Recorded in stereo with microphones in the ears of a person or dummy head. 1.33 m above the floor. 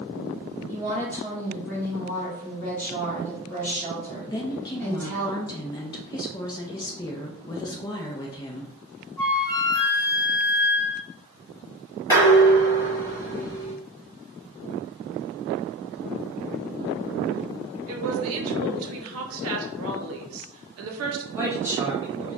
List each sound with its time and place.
0.7 s a woman speaking: 10° left (ahead or behind), 1.9 m
4.3 s a woman speaking: 20° left (ahead or behind), 0.5 m
9.2 s a flute: 15° left (ahead or behind), 0.7 m
12.1 s dishes clattering: 20° left (ahead or behind), 1.6 m
17.9 s a woman speaking: 80° right, 0.7 m
21.3 s a man speaking: 10° right (ahead or behind), 1.1 m